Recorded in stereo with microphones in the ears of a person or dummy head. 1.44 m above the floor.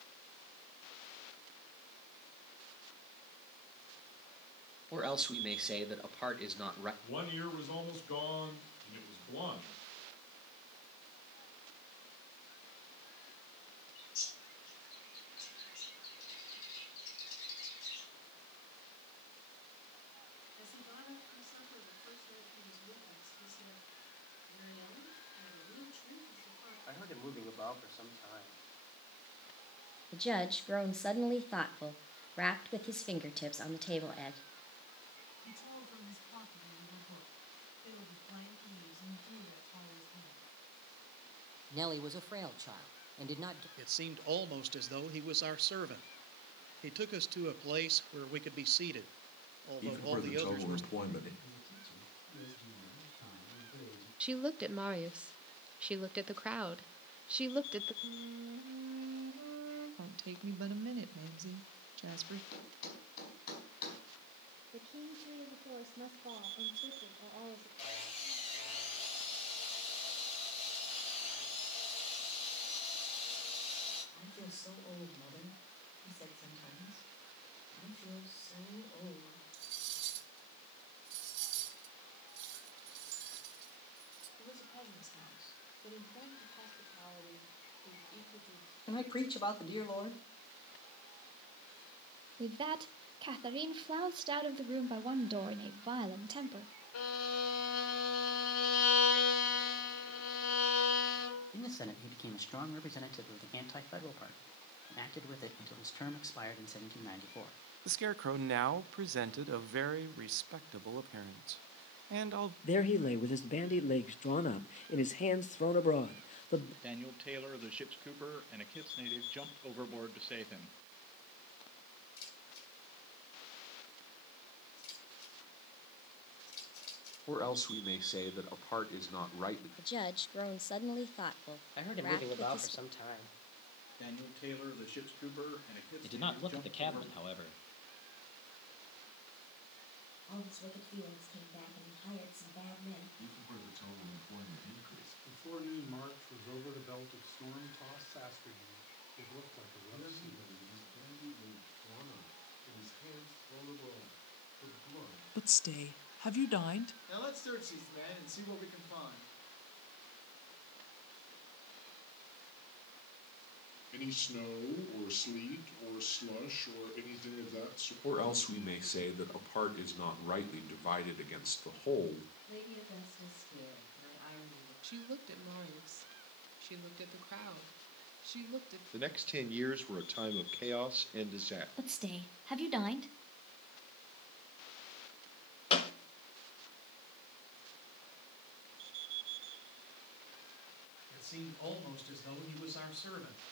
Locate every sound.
4.9 s a man speaking: 5° right (ahead or behind), 1.7 m
7.0 s a man speaking: 75° left (ahead or behind), 5.5 m
13.9 s a bird: 85° left, 6 m
20.6 s a woman speaking: 70° left (ahead or behind), 9.5 m
26.9 s a man speaking: 20° left (ahead or behind), 2.5 m
30.1 s a woman speaking: centre (ahead or behind), 1.0 m
35.4 s a woman speaking: 70° left (ahead or behind), 6.5 m
41.7 s a man speaking: 20° right (ahead or behind), 0.8 m
43.8 s a man speaking: 55° right (ahead or behind), 0.7 m
49.8 s a man speaking: 50° left (ahead or behind), 2 m
51.4 s a man speaking: 50° left (ahead or behind), 7 m
54.2 s a woman speaking: 10° right (ahead or behind), 0.8 m
58.0 s a flute: 75° right (ahead or behind), 1.5 m
60.0 s a woman speaking: 65° right (ahead or behind), 1.4 m
62.5 s a thud: 50° left (ahead or behind), 5 m
64.7 s a woman speaking: 35° right (ahead or behind), 2.5 m
67.8 s sawing: 30° left (ahead or behind), 5.5 m
74.1 s a woman speaking: 35° left (ahead or behind), 4.5 m
79.5 s cutlery clinking: 65° right (ahead or behind), 2.5 m
84.4 s a woman speaking: 15° left (ahead or behind), 5.5 m
88.9 s a man speaking: 25° left (ahead or behind), 2.5 m
92.4 s a woman speaking: 30° right (ahead or behind), 1.2 m
96.9 s a violin: 80° left, 1.5 m
101.5 s a man speaking: 20° left (ahead or behind), 1.1 m
107.8 s a man speaking: 55° right (ahead or behind), 0.6 m
112.6 s a man speaking: 40° left (ahead or behind), 0.7 m
116.8 s a man speaking: 10° right (ahead or behind), 1.2 m
122.2 s a camera shutter: 75° left (ahead or behind), 9.5 m
127.3 s a man speaking: 20° left (ahead or behind), 1.1 m
129.8 s a woman speaking: 20° left (ahead or behind), 0.5 m
131.8 s a man speaking: 30° left (ahead or behind), 1.5 m
134.0 s a man speaking: 60° left (ahead or behind), 2.5 m
136.0 s a man speaking: 30° left (ahead or behind), 1.1 m
140.3 s a woman speaking: 30° left (ahead or behind), 6 m
143.2 s a man speaking: 70° left (ahead or behind), 8 m
145.2 s a man speaking: 10° left (ahead or behind), 3.5 m
149.9 s a man speaking: 30° left (ahead or behind), 5 m
155.3 s a woman speaking: 80° left, 0.6 m
157.1 s a man speaking: 85° left, 3 m
163.9 s a man speaking: 45° left (ahead or behind), 3.5 m
168.0 s a man speaking: 45° left (ahead or behind), 1.6 m
172.5 s a woman speaking: 65° left (ahead or behind), 6.5 m
174.8 s a woman speaking: 70° right (ahead or behind), 1.9 m
178.9 s a man speaking: 10° right (ahead or behind), 1.3 m
181.8 s a woman speaking: 5° right (ahead or behind), 1.4 m
185.7 s a gunshot: 30° left (ahead or behind), 1.4 m
191.1 s a man speaking: 60° left (ahead or behind), 5 m